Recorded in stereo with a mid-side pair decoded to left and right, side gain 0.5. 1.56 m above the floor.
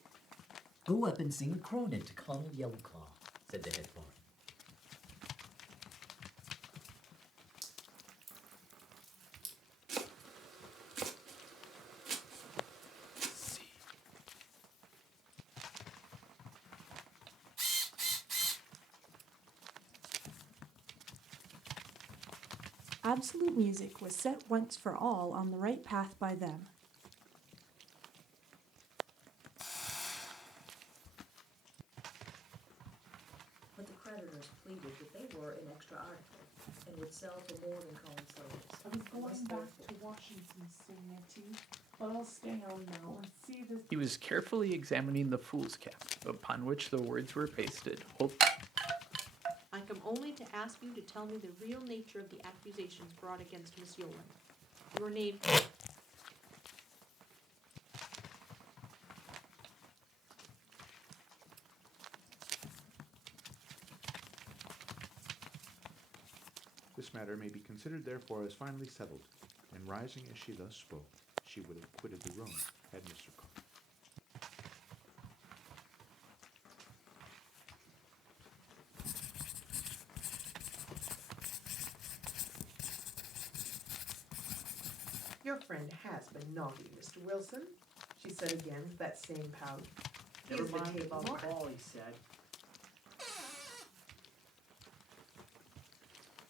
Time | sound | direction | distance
0.9 | a man speaking | 15° left | 1.3 m
7.6 | dripping | 40° right | 2.5 m
9.9 | chopping | 50° right | 1.3 m
13.3 | whispering | 30° left | 0.7 m
17.6 | a drill | 60° right | 5 m
23.0 | a woman speaking | 55° right | 0.9 m
29.6 | a hiss | 15° left | 1.5 m
33.8 | a woman speaking | 5° right | 4.5 m
38.8 | a woman speaking | 50° right | 3 m
43.9 | a man speaking | 40° right | 0.7 m
48.4 | a chime | 65° right | 1.2 m
49.7 | a woman speaking | 20° right | 1.8 m
55.4 | tape being pulled | 10° left | 0.8 m
67.0 | a man speaking | 10° right | 0.8 m
72.5 | cutlery clinking | 45° right | 3.5 m
79.0 | writing | 65° left | 0.5 m
85.4 | a woman speaking | 60° right | 3 m
90.5 | a man speaking | 50° right | 6 m
93.2 | a cupboard door | 25° right | 1.7 m